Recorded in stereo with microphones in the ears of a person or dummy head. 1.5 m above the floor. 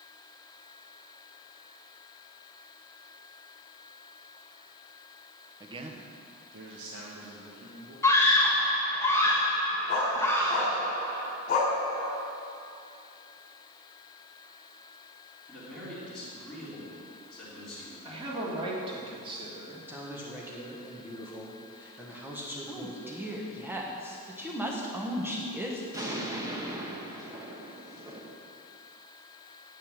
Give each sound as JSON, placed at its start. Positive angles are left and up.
{"t": 5.6, "sound": "a man speaking", "side_deg": -20, "distance_m": 0.9}
{"t": 8.0, "sound": "a scream", "side_deg": 15, "distance_m": 1.4}
{"t": 9.9, "sound": "a dog barking", "side_deg": 45, "distance_m": 2.0}
{"t": 15.5, "sound": "a man speaking", "side_deg": 5, "distance_m": 2.5}
{"t": 18.1, "sound": "a man speaking", "side_deg": -30, "distance_m": 2.0}
{"t": 19.9, "sound": "a man speaking", "side_deg": -5, "distance_m": 1.4}
{"t": 22.7, "sound": "a woman speaking", "side_deg": -10, "distance_m": 1.2}
{"t": 25.9, "sound": "an explosion", "side_deg": -15, "distance_m": 1.1}